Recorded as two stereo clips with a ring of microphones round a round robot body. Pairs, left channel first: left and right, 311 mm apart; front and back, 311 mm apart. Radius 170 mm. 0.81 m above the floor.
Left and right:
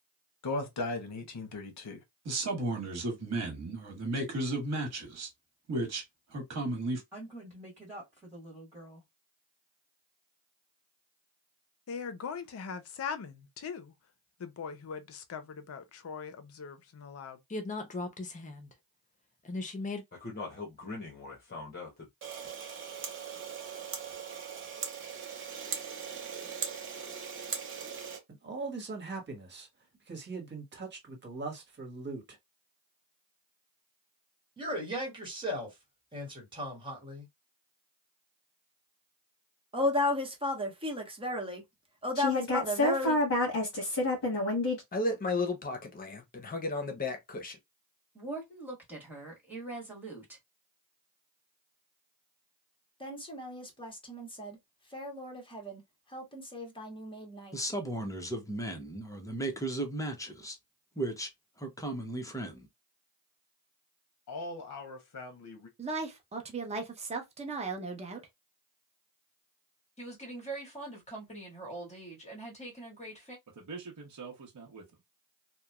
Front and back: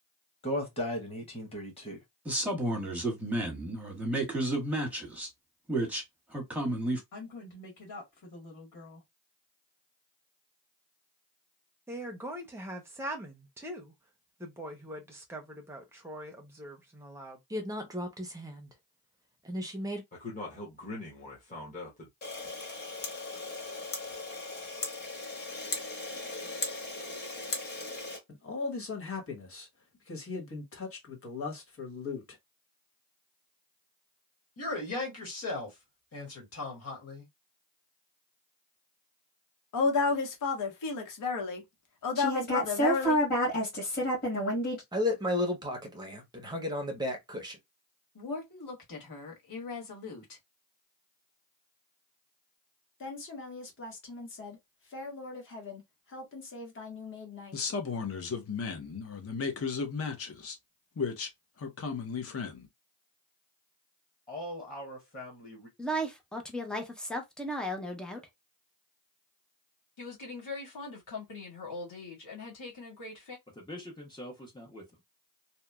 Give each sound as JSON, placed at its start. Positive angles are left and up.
{"t": 0.4, "sound": "a man speaking", "azimuth_deg": 70, "distance_m": 0.9}
{"t": 2.2, "sound": "a man speaking", "azimuth_deg": -95, "distance_m": 1.2}
{"t": 7.1, "sound": "a woman speaking", "azimuth_deg": -10, "distance_m": 1.5}
{"t": 11.9, "sound": "a woman speaking", "azimuth_deg": 100, "distance_m": 0.5}
{"t": 17.5, "sound": "a woman speaking", "azimuth_deg": 115, "distance_m": 0.5}
{"t": 20.1, "sound": "a man speaking", "azimuth_deg": 50, "distance_m": 0.9}
{"t": 22.2, "sound": "a camera shutter", "azimuth_deg": -50, "distance_m": 0.9}
{"t": 28.3, "sound": "a man speaking", "azimuth_deg": -40, "distance_m": 1.3}
{"t": 34.6, "sound": "a man speaking", "azimuth_deg": -20, "distance_m": 1.5}
{"t": 39.7, "sound": "a woman speaking", "azimuth_deg": -20, "distance_m": 1.0}
{"t": 42.1, "sound": "a woman speaking", "azimuth_deg": 55, "distance_m": 1.3}
{"t": 44.9, "sound": "a man speaking", "azimuth_deg": 115, "distance_m": 0.6}
{"t": 48.1, "sound": "a woman speaking", "azimuth_deg": -5, "distance_m": 1.6}
{"t": 53.0, "sound": "a woman speaking", "azimuth_deg": 25, "distance_m": 1.1}
{"t": 57.5, "sound": "a man speaking", "azimuth_deg": 15, "distance_m": 0.7}
{"t": 64.3, "sound": "a man speaking", "azimuth_deg": 65, "distance_m": 0.9}
{"t": 65.8, "sound": "a woman speaking", "azimuth_deg": -85, "distance_m": 0.6}
{"t": 70.0, "sound": "a woman speaking", "azimuth_deg": 25, "distance_m": 1.8}
{"t": 73.5, "sound": "a man speaking", "azimuth_deg": -75, "distance_m": 0.8}